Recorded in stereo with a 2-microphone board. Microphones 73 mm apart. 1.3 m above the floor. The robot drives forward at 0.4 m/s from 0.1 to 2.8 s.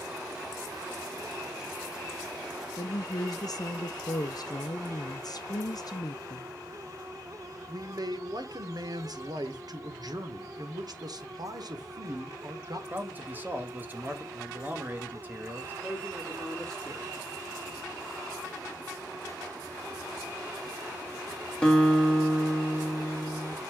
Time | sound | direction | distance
2.8 | a woman speaking | 55° left (ahead or behind) | 0.6 m
7.7 | a man speaking | 60° right (ahead or behind) | 1.4 m
12.9 | a man speaking | 25° right (ahead or behind) | 1.6 m
15.8 | a man speaking | 10° left (ahead or behind) | 4 m
21.6 | a guitar | 10° left (ahead or behind) | 1.4 m